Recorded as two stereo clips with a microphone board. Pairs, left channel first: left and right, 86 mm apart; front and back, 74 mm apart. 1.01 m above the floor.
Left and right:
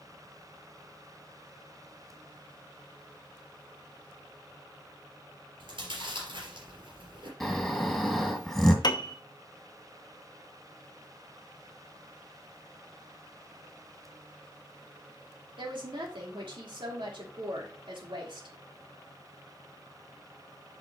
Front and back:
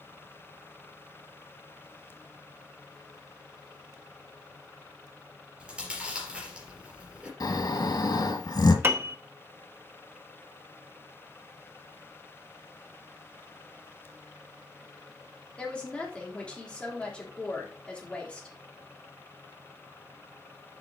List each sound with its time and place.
5.6 s chewing: 105° right, 4 m
7.4 s snoring: 5° left, 1.7 m
8.8 s a piano: 125° left, 0.9 m
15.6 s a woman speaking: 75° right, 3 m